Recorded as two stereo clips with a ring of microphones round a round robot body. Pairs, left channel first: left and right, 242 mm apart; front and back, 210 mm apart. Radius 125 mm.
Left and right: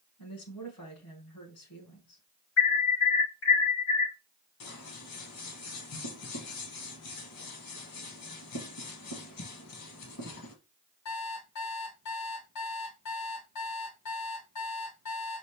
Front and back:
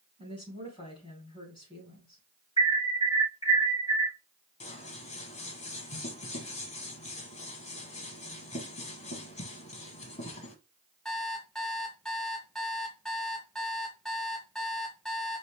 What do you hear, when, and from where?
0.2 s a woman speaking: 65° left, 3.5 m
2.6 s an alarm: 60° left, 4 m
4.6 s scissors: 60° left, 1.1 m
11.1 s an alarm clock: 90° left, 2 m